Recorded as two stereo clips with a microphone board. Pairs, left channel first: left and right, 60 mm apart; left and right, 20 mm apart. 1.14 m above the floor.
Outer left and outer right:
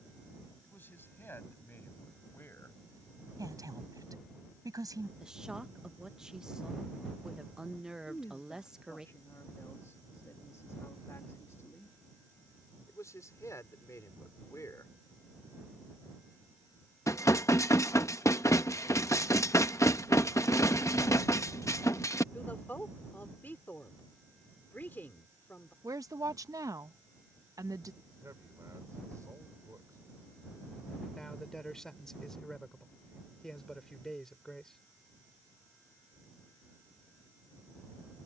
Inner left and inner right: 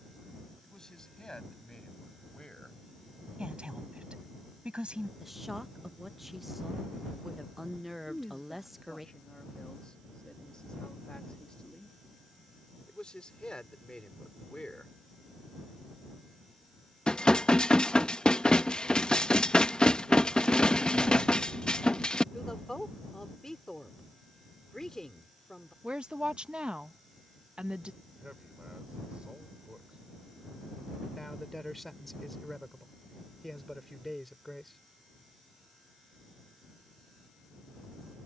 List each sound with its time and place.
0.6 s a man speaking: 35° left (ahead or behind); by 2.8 s 40° left (ahead or behind)
3.4 s a woman speaking: 75° right (ahead or behind)
5.2 s a woman speaking: 10° right (ahead or behind)
8.1 s a woman speaking: 55° left (ahead or behind)
12.9 s a man speaking: 55° left (ahead or behind)
17.1 s dishes clattering: 55° left (ahead or behind)
22.3 s a woman speaking: 30° left (ahead or behind)
25.8 s a woman speaking: 65° right (ahead or behind)
28.0 s a man speaking: 55° right (ahead or behind)
31.1 s a man speaking: 5° left (ahead or behind)